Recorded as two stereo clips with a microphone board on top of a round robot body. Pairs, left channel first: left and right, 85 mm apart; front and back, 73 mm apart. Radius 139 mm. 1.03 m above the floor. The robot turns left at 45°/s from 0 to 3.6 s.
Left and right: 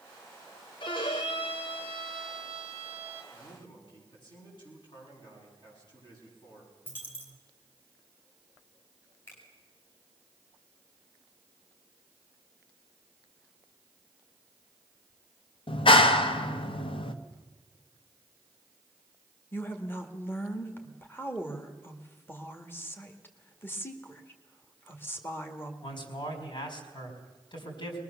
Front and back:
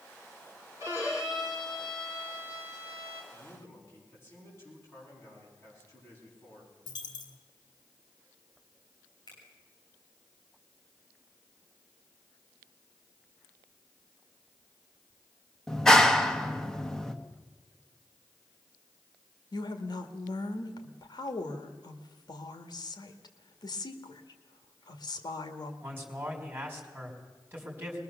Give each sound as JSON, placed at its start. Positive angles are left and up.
{"t": 0.8, "sound": "a violin", "azimuth_deg": 120, "distance_m": 0.8}
{"t": 3.3, "sound": "a man speaking", "azimuth_deg": 75, "distance_m": 9.0}
{"t": 6.9, "sound": "a dropped coin", "azimuth_deg": 20, "distance_m": 2.0}
{"t": 9.3, "sound": "a finger snap", "azimuth_deg": 30, "distance_m": 6.0}
{"t": 15.7, "sound": "a clap", "azimuth_deg": 85, "distance_m": 1.1}
{"t": 19.5, "sound": "a woman speaking", "azimuth_deg": 25, "distance_m": 1.8}
{"t": 25.8, "sound": "a man speaking", "azimuth_deg": 115, "distance_m": 4.5}